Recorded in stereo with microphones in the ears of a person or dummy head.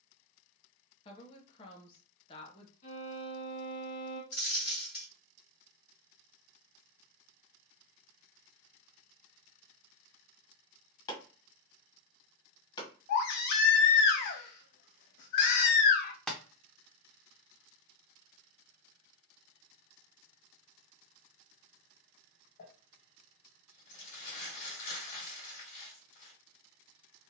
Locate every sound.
1.1 s a woman speaking: 35° left (ahead or behind), 0.6 m
2.8 s a violin: 45° left (ahead or behind), 2 m
4.3 s a dropped coin: 35° left (ahead or behind), 1.9 m
11.1 s chopping: 25° left (ahead or behind), 1.5 m
13.1 s a baby crying: 55° left (ahead or behind), 0.7 m
16.3 s tapping: centre (ahead or behind), 0.6 m
22.6 s crumpling: 50° left (ahead or behind), 2 m